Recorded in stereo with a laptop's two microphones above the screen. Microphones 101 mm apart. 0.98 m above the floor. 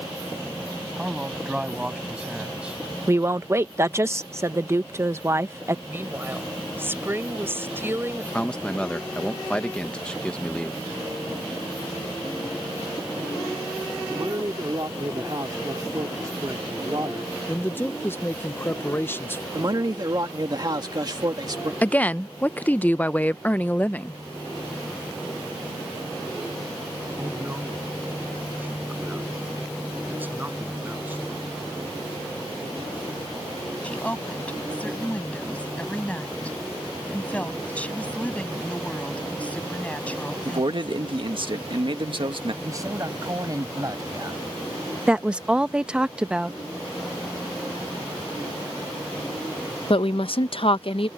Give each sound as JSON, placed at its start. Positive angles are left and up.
{"t": 1.0, "sound": "a man speaking", "side_deg": -10}
{"t": 3.1, "sound": "a woman speaking", "side_deg": -25}
{"t": 5.9, "sound": "a woman speaking", "side_deg": -20}
{"t": 8.3, "sound": "a man speaking", "side_deg": 10}
{"t": 14.1, "sound": "a man speaking", "side_deg": -40}
{"t": 17.5, "sound": "a man speaking", "side_deg": 20}
{"t": 19.5, "sound": "a man speaking", "side_deg": -40}
{"t": 21.8, "sound": "a woman speaking", "side_deg": 15}
{"t": 27.2, "sound": "a man speaking", "side_deg": -15}
{"t": 33.8, "sound": "a woman speaking", "side_deg": 15}
{"t": 40.5, "sound": "a man speaking", "side_deg": -55}
{"t": 42.6, "sound": "a man speaking", "side_deg": -35}
{"t": 45.1, "sound": "a woman speaking", "side_deg": -10}
{"t": 49.9, "sound": "a woman speaking", "side_deg": 60}